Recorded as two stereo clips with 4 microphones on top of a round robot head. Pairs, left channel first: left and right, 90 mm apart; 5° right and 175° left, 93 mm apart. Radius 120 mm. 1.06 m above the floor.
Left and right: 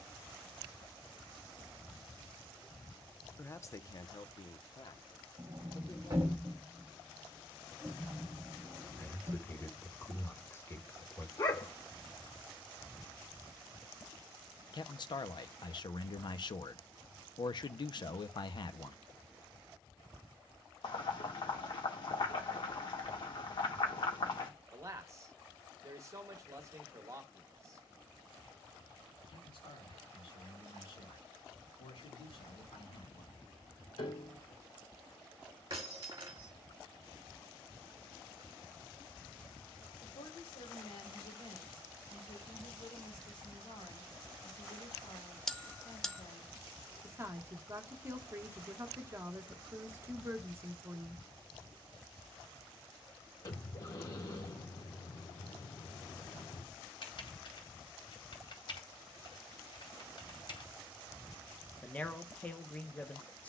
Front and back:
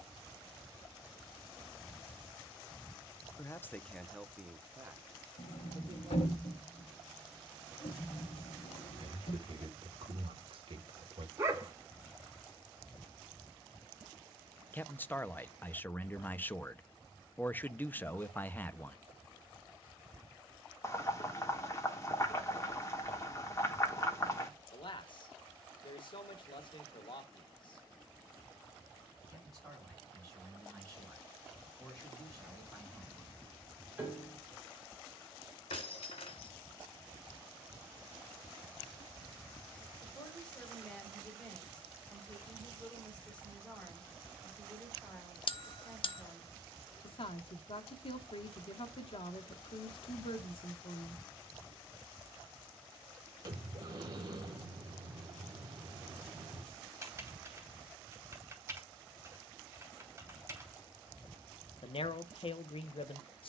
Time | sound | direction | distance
3.4 | a man speaking | 35° left | 0.7 m
5.4 | a sliding door | 30° right | 1.3 m
9.0 | a man speaking | 155° left | 1.8 m
11.4 | a dog barking | 125° left | 0.5 m
14.7 | a man speaking | 65° left | 0.7 m
20.8 | boiling | 55° left | 1.7 m
24.7 | a man speaking | 35° right | 1.4 m
29.3 | a man speaking | 80° left | 6 m
34.0 | a piano | 100° left | 3 m
35.7 | breaking glass | 40° right | 1.7 m
40.0 | a woman speaking | 75° left | 3.5 m
45.5 | a bell | 5° left | 0.9 m
47.0 | a woman speaking | 30° right | 1.2 m
53.5 | breathing | 135° left | 1.0 m
57.0 | typing on a keyboard | 110° left | 3 m
61.8 | a man speaking | 15° left | 0.8 m